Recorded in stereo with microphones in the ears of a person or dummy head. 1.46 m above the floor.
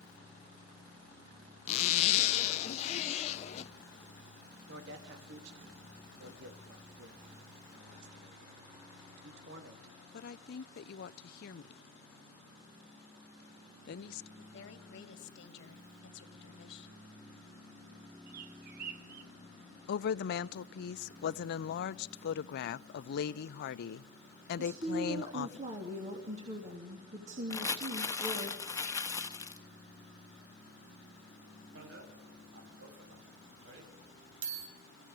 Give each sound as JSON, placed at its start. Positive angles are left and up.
{"t": 1.7, "sound": "a zipper", "side_deg": 40, "distance_m": 0.7}
{"t": 4.7, "sound": "a man speaking", "side_deg": -65, "distance_m": 3.5}
{"t": 10.1, "sound": "a woman speaking", "side_deg": 60, "distance_m": 0.8}
{"t": 14.4, "sound": "a woman speaking", "side_deg": 65, "distance_m": 2.0}
{"t": 18.3, "sound": "a bird", "side_deg": -50, "distance_m": 1.5}
{"t": 19.9, "sound": "a woman speaking", "side_deg": 65, "distance_m": 0.7}
{"t": 24.6, "sound": "a woman speaking", "side_deg": -40, "distance_m": 3.0}
{"t": 27.5, "sound": "crumpling", "side_deg": 20, "distance_m": 1.4}
{"t": 31.8, "sound": "a bicycle bell", "side_deg": -85, "distance_m": 6.0}